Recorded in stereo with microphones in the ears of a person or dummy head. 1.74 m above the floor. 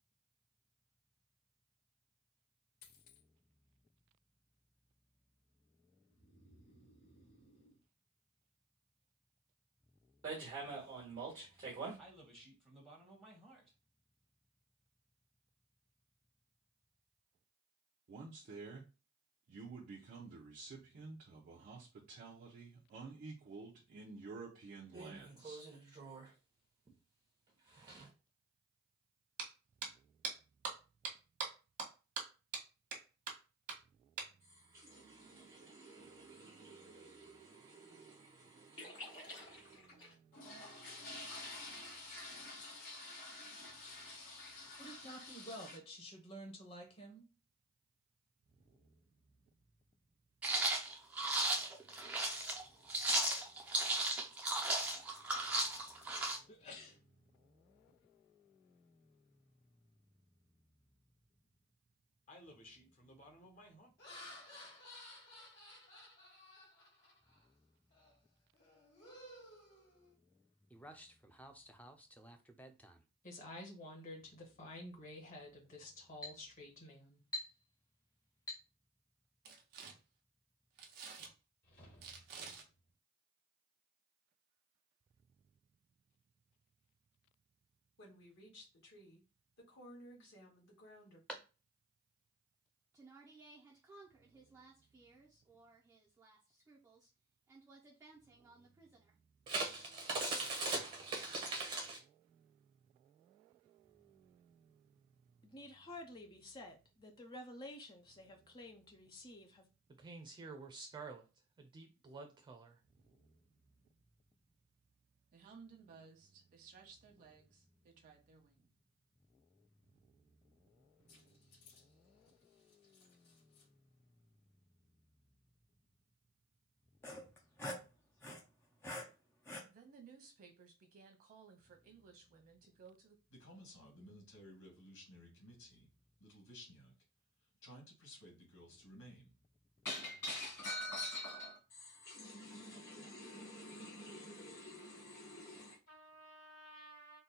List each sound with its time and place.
2.8 s a dropped coin: 55° left (ahead or behind), 2.5 m
6.1 s snoring: 40° left (ahead or behind), 2.5 m
10.2 s hammering: 20° right (ahead or behind), 1.5 m
12.0 s a man speaking: 5° right (ahead or behind), 1.3 m
18.1 s a man speaking: 45° right (ahead or behind), 0.8 m
24.9 s a drawer: 15° right (ahead or behind), 1.1 m
29.4 s a clap: 55° right (ahead or behind), 1.4 m
34.4 s a running tap: 15° right (ahead or behind), 0.7 m
38.8 s a splash: 25° left (ahead or behind), 1.4 m
40.3 s a toilet flushing: 60° left (ahead or behind), 1.9 m
44.8 s a woman speaking: 35° left (ahead or behind), 1.2 m
50.4 s chewing: 5° right (ahead or behind), 0.6 m
56.5 s a sneeze: 40° left (ahead or behind), 0.6 m
62.3 s a man speaking: 45° left (ahead or behind), 1.0 m
64.0 s laughter: 75° left (ahead or behind), 1.7 m
70.7 s a man speaking: 10° left (ahead or behind), 0.6 m
73.2 s a woman speaking: 50° left (ahead or behind), 1.5 m
76.2 s a clink: 20° left (ahead or behind), 0.6 m
79.5 s tearing paper: 60° right (ahead or behind), 1.1 m
81.6 s a whoosh: 65° left (ahead or behind), 2.5 m
88.0 s a woman speaking: 65° left (ahead or behind), 2.0 m
91.3 s a clap: 10° left (ahead or behind), 0.7 m
92.9 s a woman speaking: 10° right (ahead or behind), 0.6 m
99.5 s a crack: 25° right (ahead or behind), 0.9 m
105.4 s a woman speaking: 25° left (ahead or behind), 0.5 m
109.9 s a man speaking: 25° right (ahead or behind), 0.6 m
115.3 s a woman speaking: 55° right (ahead or behind), 1.4 m
121.1 s keys jangling: 45° left (ahead or behind), 2 m
127.0 s sawing: 10° left (ahead or behind), 0.6 m
129.7 s a woman speaking: 50° right (ahead or behind), 0.9 m
133.3 s a man speaking: 85° left, 2.5 m
139.8 s breaking glass: 25° left (ahead or behind), 2.0 m
141.7 s a running tap: 15° left (ahead or behind), 0.7 m
145.9 s a trumpet: 60° left (ahead or behind), 2.5 m